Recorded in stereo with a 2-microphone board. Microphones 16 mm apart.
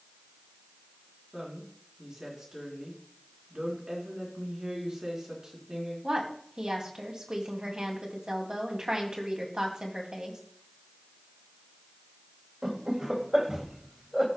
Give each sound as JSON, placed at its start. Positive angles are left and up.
{"t": 1.3, "sound": "a woman speaking", "side_deg": -45, "distance_m": 3.5}
{"t": 6.0, "sound": "a woman speaking", "side_deg": -60, "distance_m": 2.0}
{"t": 12.6, "sound": "laughter", "side_deg": -35, "distance_m": 1.6}